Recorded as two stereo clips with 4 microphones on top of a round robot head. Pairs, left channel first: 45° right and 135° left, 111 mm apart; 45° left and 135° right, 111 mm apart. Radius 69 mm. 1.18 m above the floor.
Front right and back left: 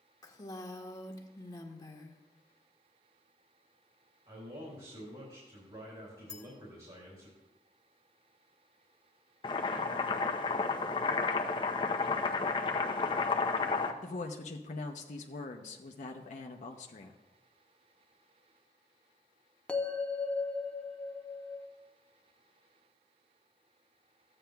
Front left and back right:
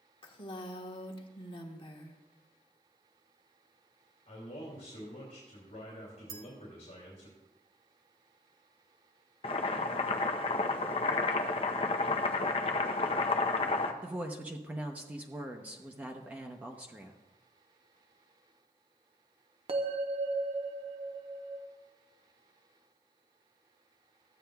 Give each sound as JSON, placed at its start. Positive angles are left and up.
{"t": 0.2, "sound": "a woman speaking", "azimuth_deg": 5, "distance_m": 1.2}
{"t": 4.3, "sound": "a man speaking", "azimuth_deg": 85, "distance_m": 2.5}
{"t": 6.3, "sound": "a clink", "azimuth_deg": -130, "distance_m": 1.9}
{"t": 9.4, "sound": "boiling", "azimuth_deg": 5, "distance_m": 0.7}
{"t": 14.0, "sound": "a woman speaking", "azimuth_deg": -55, "distance_m": 0.7}
{"t": 19.7, "sound": "a bell", "azimuth_deg": -125, "distance_m": 0.8}